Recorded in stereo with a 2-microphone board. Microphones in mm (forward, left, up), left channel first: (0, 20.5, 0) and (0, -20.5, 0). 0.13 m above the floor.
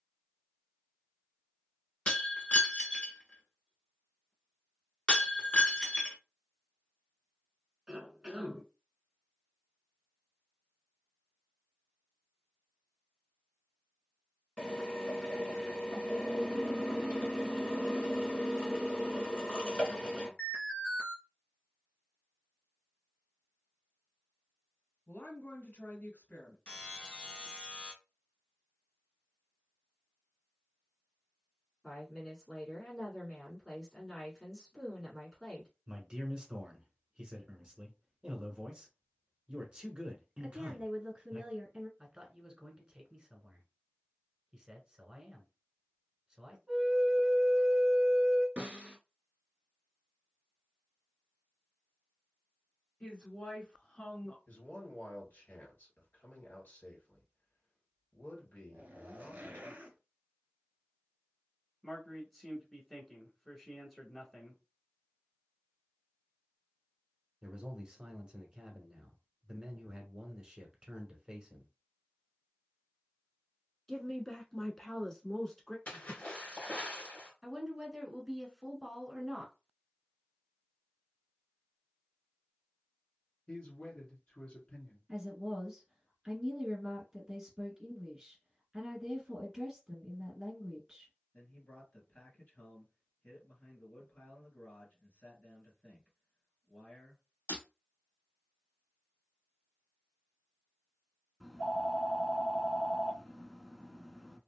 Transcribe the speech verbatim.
Well, I'm going to try the experiment. Five minutes later, another man placed a knife and spoon at my plate. My dear Miss Thorne, he said earnestly, in a low voice, you are too good and Again, kind. They would look familiar. And I thought you was going to take me somewhere. He said, so I am. So I... His wife hung... His one wild chance of coming out safely would be... Marguerite seemed to be thinking, for she answered nothing. There was only silence in the cabin now. The men who had won the ship turned to face him. Give me back my palace most great. I wonder whether it will be a full ball or not. He's wedded to his opinion. As it was, I merely remarked that they spoke English, and I therefore addressed them in that language. Then he brought the package home, hid it behind the woodpile in the garage, and sat down to think. Wire...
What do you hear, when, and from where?
2.1 s breaking glass: 30° left (ahead or behind), 0.9 m
7.9 s a cough: 20° right (ahead or behind), 1.4 m
14.6 s a drill: 30° left (ahead or behind), 1.3 m
20.4 s an alarm: 40° left (ahead or behind), 1.9 m
25.1 s a woman speaking: 50° left (ahead or behind), 2.5 m
26.7 s a buzzer: 25° left (ahead or behind), 1.7 m
31.8 s a woman speaking: 15° left (ahead or behind), 1.6 m
35.9 s a man speaking: 25° right (ahead or behind), 1.1 m
40.4 s a woman speaking: 30° right (ahead or behind), 1.5 m
42.0 s a man speaking: 20° right (ahead or behind), 1.1 m
46.7 s a flute: 20° right (ahead or behind), 1.6 m
48.6 s a snare drum: 35° right (ahead or behind), 0.7 m
53.0 s a woman speaking: 30° left (ahead or behind), 1.6 m
54.5 s a man speaking: 50° left (ahead or behind), 2.5 m
58.7 s a zipper: 50° right (ahead or behind), 0.8 m
61.8 s a man speaking: 10° left (ahead or behind), 1.1 m
67.4 s a man speaking: 20° right (ahead or behind), 1.1 m
73.9 s a woman speaking: 10° left (ahead or behind), 1.2 m
75.9 s a splash: 40° left (ahead or behind), 1.8 m
77.4 s a woman speaking: 10° right (ahead or behind), 1.3 m
83.5 s a man speaking: 30° left (ahead or behind), 1.8 m
85.1 s a woman speaking: 10° right (ahead or behind), 2.0 m
91.3 s a man speaking: 45° left (ahead or behind), 1.9 m
97.5 s breaking glass: 75° left (ahead or behind), 2 m
101.4 s a phone ringing: 10° left (ahead or behind), 0.7 m